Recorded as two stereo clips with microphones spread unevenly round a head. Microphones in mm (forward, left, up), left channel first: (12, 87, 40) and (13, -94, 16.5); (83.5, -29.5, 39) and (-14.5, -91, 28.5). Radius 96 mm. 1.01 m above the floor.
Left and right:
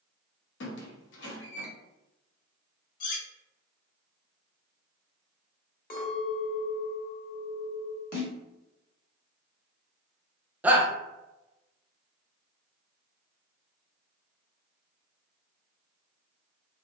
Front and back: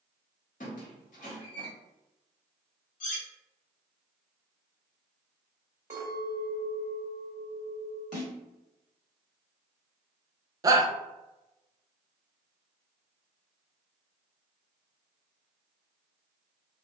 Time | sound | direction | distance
0.6 | a squeak | 70° left | 0.7 m
3.0 | cutlery clinking | 50° left | 0.5 m
5.9 | a clink | 135° left | 0.8 m
8.1 | a snare drum | 55° left | 1.6 m
10.6 | a shout | 155° right | 0.5 m